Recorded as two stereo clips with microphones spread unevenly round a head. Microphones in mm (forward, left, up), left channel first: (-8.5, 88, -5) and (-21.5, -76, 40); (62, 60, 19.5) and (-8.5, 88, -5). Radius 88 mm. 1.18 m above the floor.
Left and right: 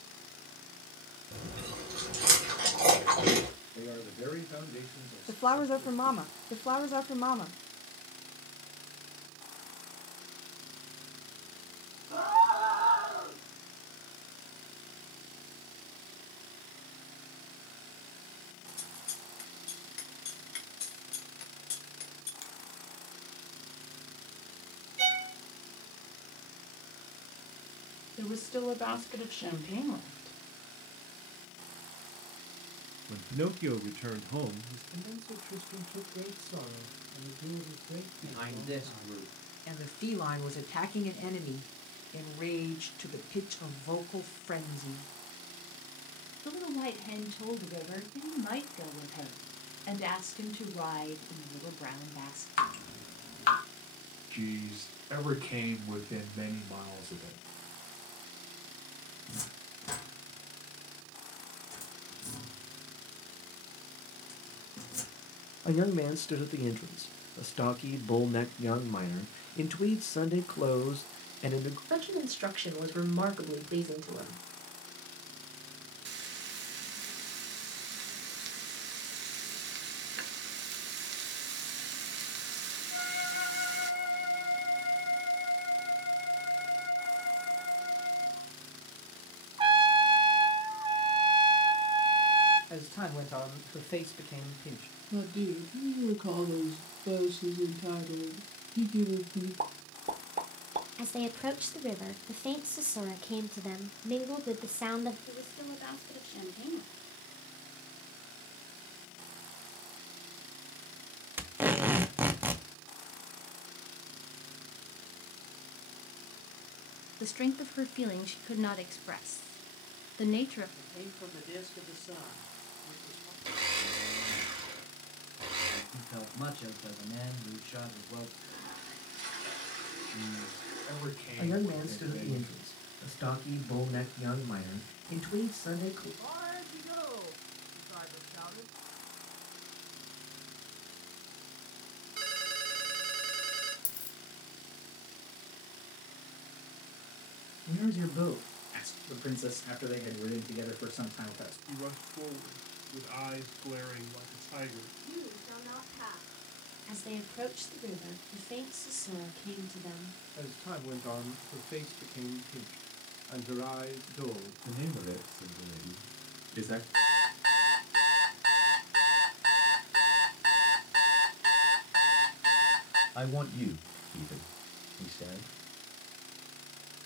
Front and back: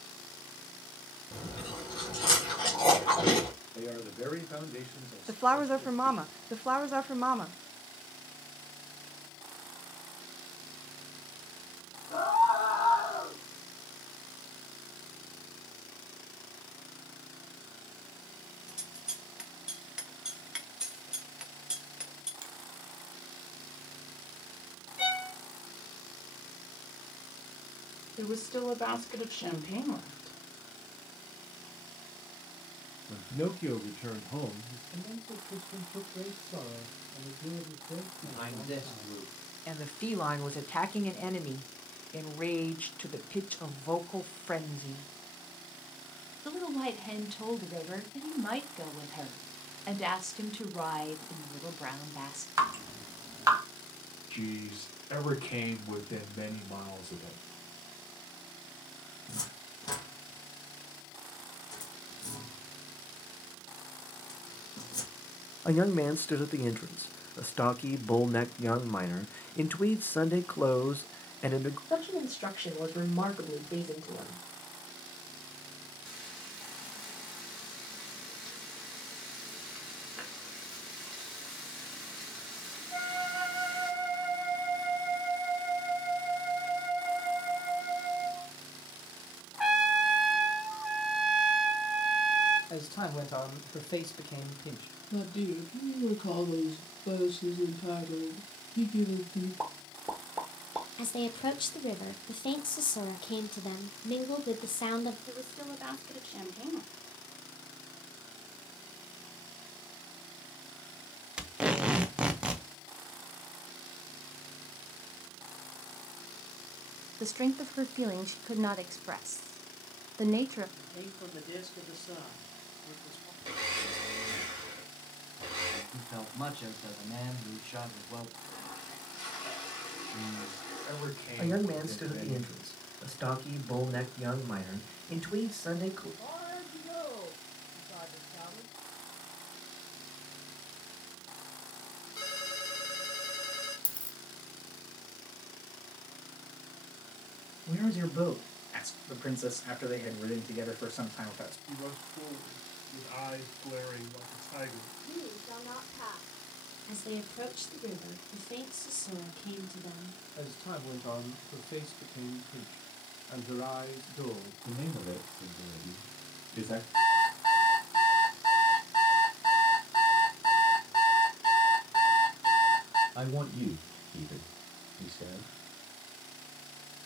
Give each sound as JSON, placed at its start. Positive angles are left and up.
{"t": 1.3, "sound": "chewing", "azimuth_deg": -65, "distance_m": 1.7}
{"t": 3.8, "sound": "a man speaking", "azimuth_deg": 55, "distance_m": 1.6}
{"t": 5.3, "sound": "a woman speaking", "azimuth_deg": 105, "distance_m": 0.6}
{"t": 12.1, "sound": "a scream", "azimuth_deg": -60, "distance_m": 3.0}
{"t": 18.7, "sound": "scissors", "azimuth_deg": 85, "distance_m": 1.0}
{"t": 22.4, "sound": "a finger snap", "azimuth_deg": 145, "distance_m": 1.0}
{"t": 25.0, "sound": "a violin", "azimuth_deg": -110, "distance_m": 0.7}
{"t": 28.2, "sound": "a woman speaking", "azimuth_deg": 15, "distance_m": 1.9}
{"t": 33.1, "sound": "a man speaking", "azimuth_deg": -105, "distance_m": 0.6}
{"t": 34.9, "sound": "a man speaking", "azimuth_deg": -120, "distance_m": 1.2}
{"t": 38.2, "sound": "a man speaking", "azimuth_deg": -60, "distance_m": 2.0}
{"t": 39.7, "sound": "a woman speaking", "azimuth_deg": 50, "distance_m": 1.1}
{"t": 46.5, "sound": "a woman speaking", "azimuth_deg": 75, "distance_m": 1.3}
{"t": 52.6, "sound": "dripping", "azimuth_deg": 115, "distance_m": 1.5}
{"t": 54.3, "sound": "a man speaking", "azimuth_deg": -30, "distance_m": 1.8}
{"t": 59.3, "sound": "a cupboard door", "azimuth_deg": 15, "distance_m": 1.6}
{"t": 65.7, "sound": "a man speaking", "azimuth_deg": 50, "distance_m": 0.6}
{"t": 71.9, "sound": "a woman speaking", "azimuth_deg": -95, "distance_m": 1.4}
{"t": 76.0, "sound": "frying", "azimuth_deg": -110, "distance_m": 0.6}
{"t": 82.9, "sound": "a flute", "azimuth_deg": 70, "distance_m": 3.0}
{"t": 89.6, "sound": "a trumpet", "azimuth_deg": -150, "distance_m": 0.7}
{"t": 92.7, "sound": "a man speaking", "azimuth_deg": 15, "distance_m": 1.2}
{"t": 95.1, "sound": "a woman speaking", "azimuth_deg": -30, "distance_m": 1.1}
{"t": 99.6, "sound": "a pop", "azimuth_deg": -140, "distance_m": 0.9}
{"t": 101.0, "sound": "a woman speaking", "azimuth_deg": -15, "distance_m": 0.8}
{"t": 105.3, "sound": "a woman speaking", "azimuth_deg": 90, "distance_m": 1.9}
{"t": 111.4, "sound": "tape being pulled", "azimuth_deg": 170, "distance_m": 0.6}
{"t": 117.2, "sound": "a woman speaking", "azimuth_deg": 110, "distance_m": 0.6}
{"t": 120.8, "sound": "a man speaking", "azimuth_deg": 20, "distance_m": 1.8}
{"t": 123.4, "sound": "a blender", "azimuth_deg": -135, "distance_m": 1.0}
{"t": 125.9, "sound": "a man speaking", "azimuth_deg": 55, "distance_m": 3.5}
{"t": 128.4, "sound": "a toilet flushing", "azimuth_deg": -65, "distance_m": 3.0}
{"t": 130.1, "sound": "a man speaking", "azimuth_deg": 20, "distance_m": 1.9}
{"t": 131.4, "sound": "a man speaking", "azimuth_deg": 65, "distance_m": 3.0}
{"t": 136.2, "sound": "a woman speaking", "azimuth_deg": -75, "distance_m": 0.7}
{"t": 142.2, "sound": "a ringtone", "azimuth_deg": -65, "distance_m": 0.8}
{"t": 143.8, "sound": "a dropped coin", "azimuth_deg": 35, "distance_m": 0.8}
{"t": 147.7, "sound": "a man speaking", "azimuth_deg": 45, "distance_m": 1.9}
{"t": 151.7, "sound": "a man speaking", "azimuth_deg": -50, "distance_m": 2.0}
{"t": 155.0, "sound": "a woman speaking", "azimuth_deg": -60, "distance_m": 3.0}
{"t": 156.9, "sound": "a woman speaking", "azimuth_deg": -5, "distance_m": 1.7}
{"t": 160.4, "sound": "a man speaking", "azimuth_deg": 5, "distance_m": 1.3}
{"t": 164.6, "sound": "a man speaking", "azimuth_deg": -105, "distance_m": 2.0}
{"t": 166.9, "sound": "an alarm clock", "azimuth_deg": -75, "distance_m": 0.7}
{"t": 173.2, "sound": "a man speaking", "azimuth_deg": 165, "distance_m": 0.8}